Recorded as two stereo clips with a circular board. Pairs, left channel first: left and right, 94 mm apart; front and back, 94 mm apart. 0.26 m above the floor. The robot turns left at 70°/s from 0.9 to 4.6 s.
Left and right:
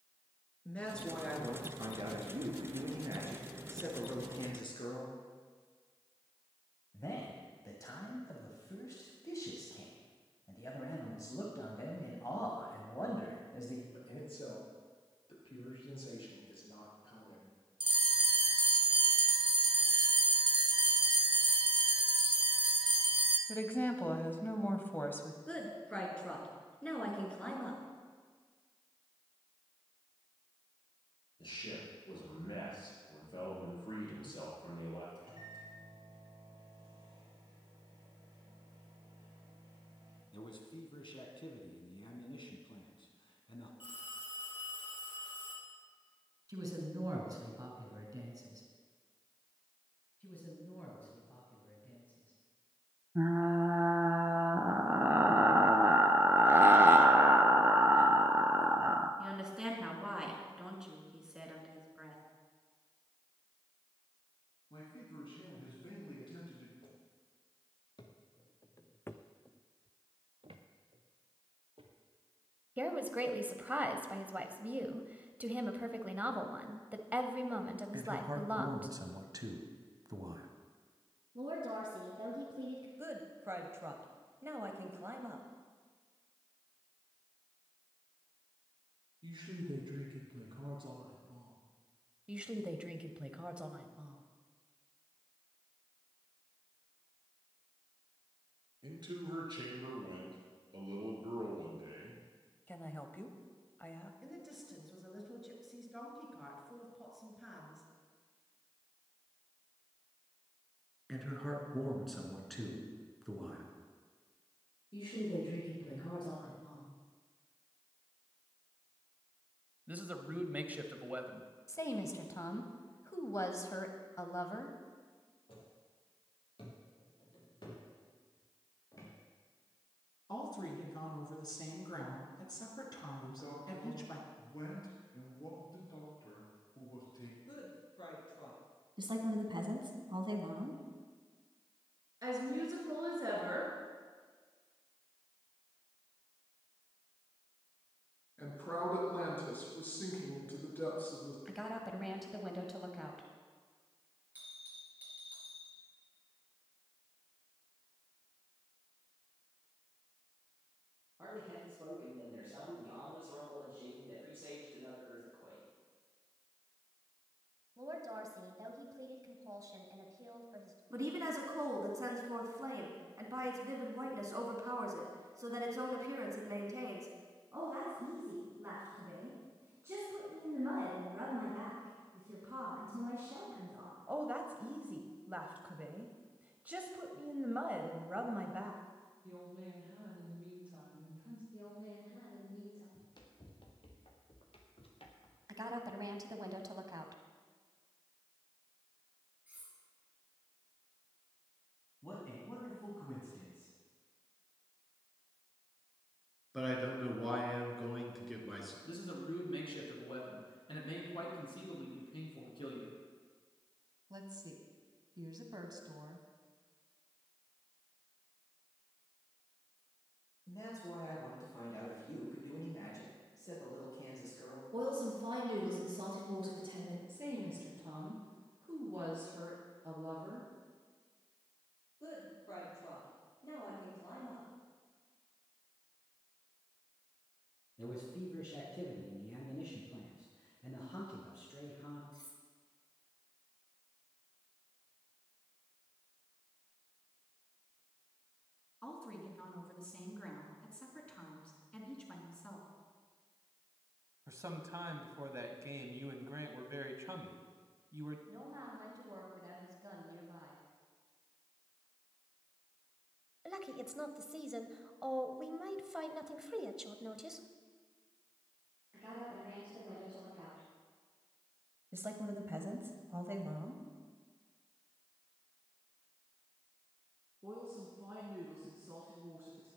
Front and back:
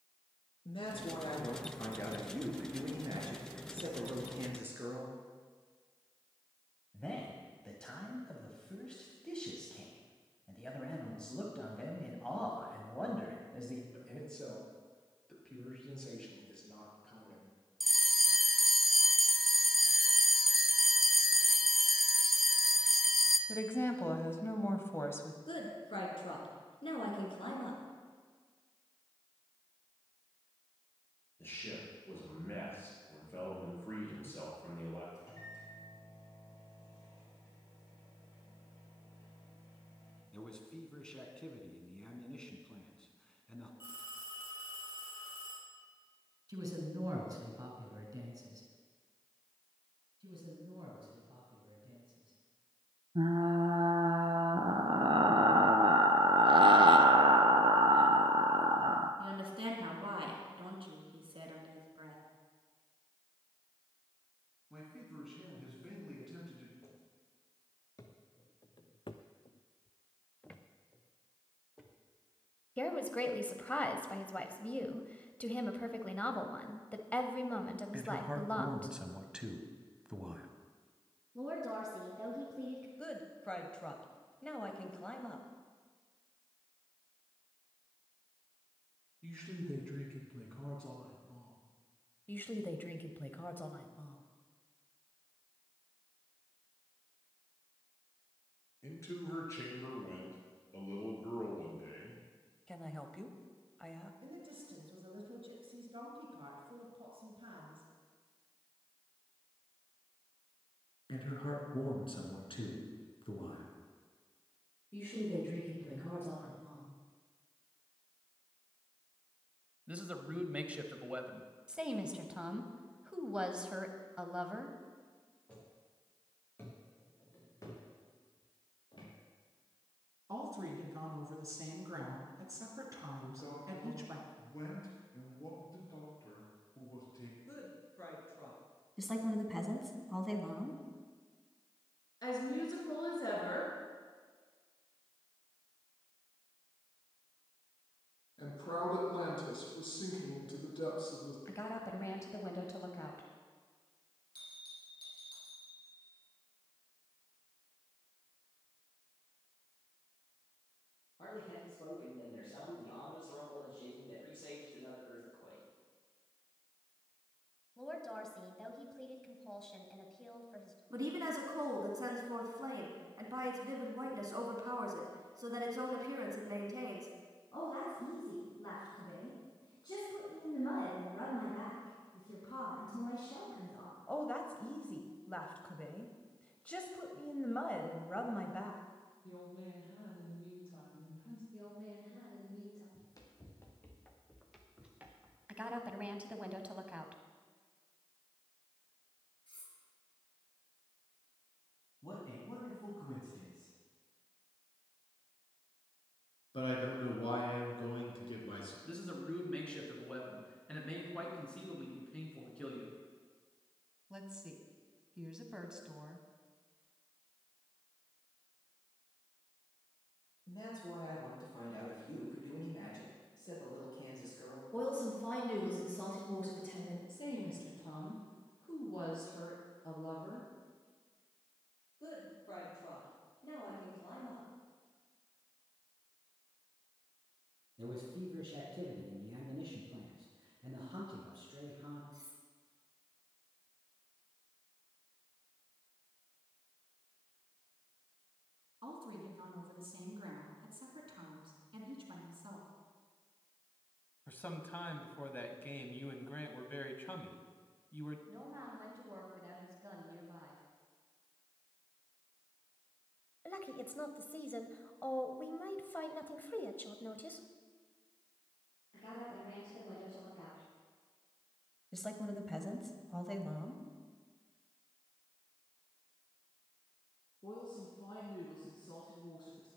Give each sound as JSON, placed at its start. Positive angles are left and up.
{"t": 0.7, "sound": "a man speaking", "azimuth_deg": 15, "distance_m": 3.0}
{"t": 6.9, "sound": "a man speaking", "azimuth_deg": 75, "distance_m": 1.6}
{"t": 13.9, "sound": "a man speaking", "azimuth_deg": 80, "distance_m": 5.5}
{"t": 17.8, "sound": "a bell", "azimuth_deg": -90, "distance_m": 0.9}
{"t": 23.5, "sound": "a woman speaking", "azimuth_deg": 40, "distance_m": 1.2}
{"t": 25.5, "sound": "a woman speaking", "azimuth_deg": 15, "distance_m": 3.0}
{"t": 31.4, "sound": "a man speaking", "azimuth_deg": 65, "distance_m": 5.5}
{"t": 35.1, "sound": "a microwave", "azimuth_deg": -55, "distance_m": 5.5}
{"t": 40.3, "sound": "a man speaking", "azimuth_deg": 80, "distance_m": 2.0}
{"t": 43.8, "sound": "a phone ringing", "azimuth_deg": 115, "distance_m": 5.0}
{"t": 46.5, "sound": "a man speaking", "azimuth_deg": -135, "distance_m": 3.0}
{"t": 50.2, "sound": "a man speaking", "azimuth_deg": 155, "distance_m": 5.0}
{"t": 53.1, "sound": "frying", "azimuth_deg": -155, "distance_m": 0.8}
{"t": 59.2, "sound": "a woman speaking", "azimuth_deg": -175, "distance_m": 2.5}
{"t": 64.7, "sound": "a man speaking", "azimuth_deg": 90, "distance_m": 3.0}
{"t": 66.8, "sound": "footsteps", "azimuth_deg": 60, "distance_m": 3.0}
{"t": 72.8, "sound": "a woman speaking", "azimuth_deg": -50, "distance_m": 0.9}
{"t": 77.9, "sound": "a man speaking", "azimuth_deg": -105, "distance_m": 1.3}
{"t": 81.3, "sound": "a woman speaking", "azimuth_deg": -100, "distance_m": 2.0}
{"t": 83.0, "sound": "a woman speaking", "azimuth_deg": -70, "distance_m": 1.0}
{"t": 89.2, "sound": "a woman speaking", "azimuth_deg": -80, "distance_m": 3.0}
{"t": 92.3, "sound": "a woman speaking", "azimuth_deg": -30, "distance_m": 1.0}
{"t": 98.8, "sound": "a man speaking", "azimuth_deg": -55, "distance_m": 4.0}
{"t": 102.7, "sound": "a woman speaking", "azimuth_deg": 70, "distance_m": 1.0}
{"t": 104.2, "sound": "a woman speaking", "azimuth_deg": 180, "distance_m": 3.5}
{"t": 111.1, "sound": "a man speaking", "azimuth_deg": 0, "distance_m": 3.0}
{"t": 114.9, "sound": "a woman speaking", "azimuth_deg": 65, "distance_m": 5.5}
{"t": 119.9, "sound": "a man speaking", "azimuth_deg": -130, "distance_m": 1.0}
{"t": 121.7, "sound": "a woman speaking", "azimuth_deg": 110, "distance_m": 1.2}
{"t": 125.5, "sound": "footsteps", "azimuth_deg": 75, "distance_m": 6.5}
{"t": 130.3, "sound": "a woman speaking", "azimuth_deg": 130, "distance_m": 3.5}
{"t": 133.2, "sound": "a man speaking", "azimuth_deg": 50, "distance_m": 5.0}
{"t": 137.5, "sound": "a woman speaking", "azimuth_deg": 60, "distance_m": 3.5}
{"t": 139.0, "sound": "a woman speaking", "azimuth_deg": -90, "distance_m": 1.9}
{"t": 142.2, "sound": "a woman speaking", "azimuth_deg": -40, "distance_m": 3.0}
{"t": 148.4, "sound": "a woman speaking", "azimuth_deg": 20, "distance_m": 4.0}
{"t": 151.4, "sound": "a woman speaking", "azimuth_deg": 0, "distance_m": 1.2}
{"t": 154.3, "sound": "a bell", "azimuth_deg": -20, "distance_m": 5.5}
{"t": 161.2, "sound": "a man speaking", "azimuth_deg": -25, "distance_m": 7.0}
{"t": 167.8, "sound": "a woman speaking", "azimuth_deg": -80, "distance_m": 1.8}
{"t": 170.9, "sound": "a woman speaking", "azimuth_deg": -140, "distance_m": 2.5}
{"t": 177.5, "sound": "a woman speaking", "azimuth_deg": -35, "distance_m": 3.0}
{"t": 184.1, "sound": "a woman speaking", "azimuth_deg": -50, "distance_m": 1.0}
{"t": 189.2, "sound": "a woman speaking", "azimuth_deg": -15, "distance_m": 6.5}
{"t": 191.5, "sound": "a woman speaking", "azimuth_deg": 80, "distance_m": 4.5}
{"t": 192.9, "sound": "running footsteps", "azimuth_deg": 50, "distance_m": 3.5}
{"t": 195.5, "sound": "a woman speaking", "azimuth_deg": -110, "distance_m": 1.2}
{"t": 199.5, "sound": "cutlery clinking", "azimuth_deg": -20, "distance_m": 3.5}
{"t": 202.0, "sound": "a man speaking", "azimuth_deg": 30, "distance_m": 2.5}
{"t": 206.5, "sound": "a man speaking", "azimuth_deg": 0, "distance_m": 3.5}
{"t": 208.8, "sound": "a man speaking", "azimuth_deg": 75, "distance_m": 4.0}
{"t": 214.1, "sound": "a woman speaking", "azimuth_deg": -100, "distance_m": 1.3}
{"t": 220.5, "sound": "a man speaking", "azimuth_deg": 40, "distance_m": 6.5}
{"t": 224.7, "sound": "a woman speaking", "azimuth_deg": -70, "distance_m": 5.5}
{"t": 227.1, "sound": "a woman speaking", "azimuth_deg": -30, "distance_m": 5.0}
{"t": 232.0, "sound": "a woman speaking", "azimuth_deg": 45, "distance_m": 7.0}
{"t": 237.8, "sound": "a man speaking", "azimuth_deg": 140, "distance_m": 2.5}
{"t": 242.1, "sound": "cutlery clinking", "azimuth_deg": 130, "distance_m": 2.5}
{"t": 248.8, "sound": "a woman speaking", "azimuth_deg": 165, "distance_m": 3.5}
{"t": 254.3, "sound": "a man speaking", "azimuth_deg": -60, "distance_m": 1.2}
{"t": 258.3, "sound": "a woman speaking", "azimuth_deg": -125, "distance_m": 2.5}
{"t": 263.4, "sound": "a woman speaking", "azimuth_deg": -20, "distance_m": 0.9}
{"t": 268.9, "sound": "a woman speaking", "azimuth_deg": -20, "distance_m": 5.5}
{"t": 271.9, "sound": "a woman speaking", "azimuth_deg": -85, "distance_m": 1.4}
{"t": 277.4, "sound": "a woman speaking", "azimuth_deg": -30, "distance_m": 2.0}